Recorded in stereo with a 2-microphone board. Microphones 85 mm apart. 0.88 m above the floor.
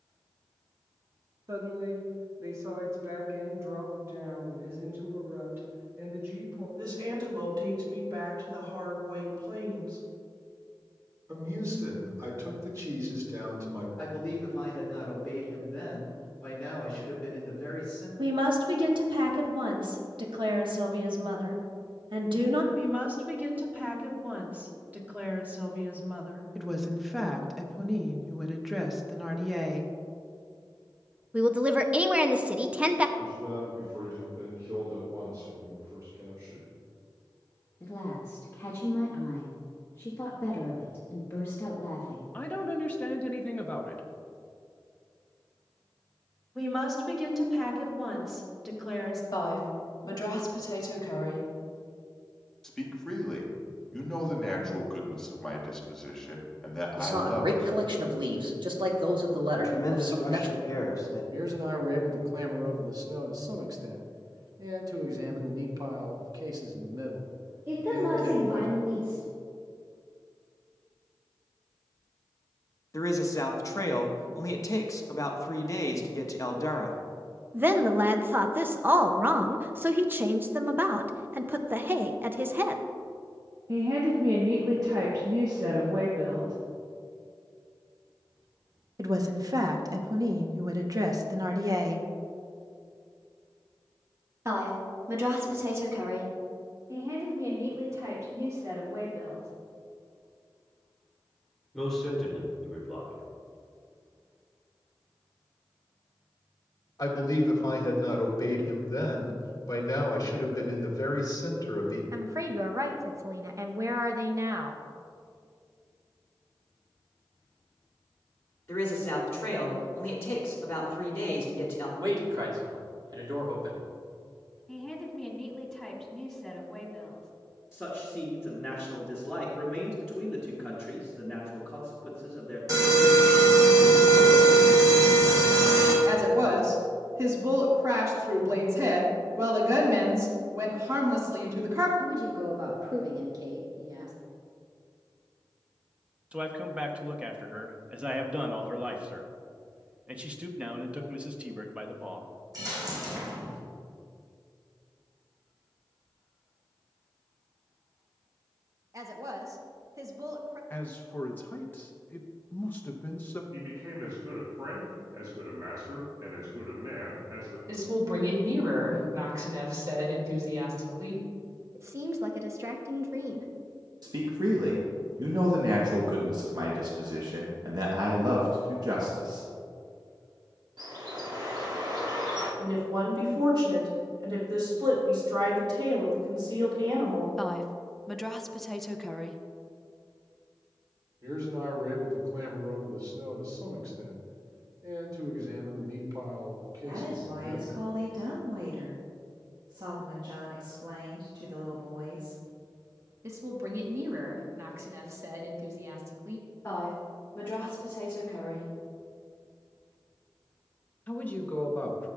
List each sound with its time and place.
1.5 s a woman speaking: 45° right (ahead or behind), 1.3 m; by 6.7 s 30° right (ahead or behind), 5.5 m
6.8 s a woman speaking: 60° right (ahead or behind), 3 m
11.3 s a man speaking: 40° right (ahead or behind), 2 m
14.0 s a man speaking: 10° left (ahead or behind), 1.9 m
18.2 s a woman speaking: 75° right (ahead or behind), 1.3 m
22.7 s a woman speaking: 20° right (ahead or behind), 1.5 m
26.6 s a woman speaking: centre (ahead or behind), 0.9 m
31.3 s a woman speaking: 15° right (ahead or behind), 0.6 m
33.2 s a man speaking: 55° right (ahead or behind), 3 m
37.8 s a woman speaking: 30° left (ahead or behind), 1.2 m
42.3 s a woman speaking: 20° left (ahead or behind), 0.6 m
46.5 s a woman speaking: centre (ahead or behind), 2 m
49.3 s a woman speaking: 50° left (ahead or behind), 1.9 m
52.6 s a man speaking: 5° left (ahead or behind), 1.6 m
57.0 s a man speaking: 70° right (ahead or behind), 1.2 m
59.6 s a man speaking: 40° left (ahead or behind), 1.6 m
61.3 s a man speaking: 50° right (ahead or behind), 1.2 m
67.7 s a woman speaking: 25° right (ahead or behind), 2 m
72.9 s a man speaking: 40° left (ahead or behind), 0.9 m
77.5 s a woman speaking: 25° right (ahead or behind), 0.5 m
83.7 s a woman speaking: 50° right (ahead or behind), 1.0 m
89.0 s a woman speaking: 45° right (ahead or behind), 0.9 m
94.5 s a woman speaking: 35° right (ahead or behind), 1.4 m
96.9 s a woman speaking: 40° right (ahead or behind), 2.5 m
101.7 s a man speaking: centre (ahead or behind), 3 m
107.0 s a man speaking: 45° left (ahead or behind), 1.9 m
112.1 s a woman speaking: 40° right (ahead or behind), 0.7 m
118.7 s a man speaking: 30° left (ahead or behind), 3 m
122.0 s a man speaking: 55° right (ahead or behind), 2 m
124.7 s a woman speaking: centre (ahead or behind), 1.7 m
127.7 s a man speaking: 5° right (ahead or behind), 1.4 m
132.7 s an alarm: 50° right (ahead or behind), 2 m
136.1 s a woman speaking: 40° right (ahead or behind), 1.7 m
142.0 s a woman speaking: 50° right (ahead or behind), 1.2 m
146.3 s a man speaking: 15° right (ahead or behind), 0.8 m
152.5 s a dropped coin: 50° right (ahead or behind), 3 m
158.9 s a woman speaking: 40° right (ahead or behind), 1.0 m
160.7 s a man speaking: 25° left (ahead or behind), 0.6 m
163.5 s a man speaking: 45° right (ahead or behind), 1.2 m
167.7 s a woman speaking: 45° right (ahead or behind), 2.5 m
171.7 s a woman speaking: 35° right (ahead or behind), 0.9 m
174.0 s a man speaking: 55° right (ahead or behind), 1.0 m
180.8 s a bird: 65° right (ahead or behind), 2 m
182.6 s a woman speaking: 60° right (ahead or behind), 3 m
187.4 s a woman speaking: 5° left (ahead or behind), 0.5 m
191.2 s a man speaking: 55° right (ahead or behind), 3 m
196.8 s a woman speaking: 60° right (ahead or behind), 1.3 m
203.2 s a woman speaking: 35° right (ahead or behind), 1.1 m
206.6 s a woman speaking: 25° left (ahead or behind), 3 m
211.1 s a woman speaking: 20° left (ahead or behind), 1.1 m